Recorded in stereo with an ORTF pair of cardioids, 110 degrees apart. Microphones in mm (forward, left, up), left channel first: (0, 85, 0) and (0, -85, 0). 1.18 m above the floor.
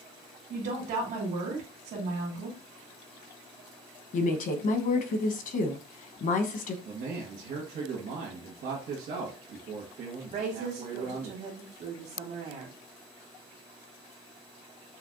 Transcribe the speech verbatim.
You don't doubt my word? Said my uncle. You may take my word for this, too. My sister... The man's hair-trigger mind had thought this out before failing halfway around. Raises filtered to him through the summer air.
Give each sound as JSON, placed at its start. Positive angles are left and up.
{"t": 0.5, "sound": "a woman speaking", "azimuth_deg": -70, "distance_m": 2.0}
{"t": 4.1, "sound": "a woman speaking", "azimuth_deg": 50, "distance_m": 0.9}
{"t": 6.8, "sound": "a man speaking", "azimuth_deg": -55, "distance_m": 1.6}
{"t": 10.3, "sound": "a woman speaking", "azimuth_deg": -70, "distance_m": 1.9}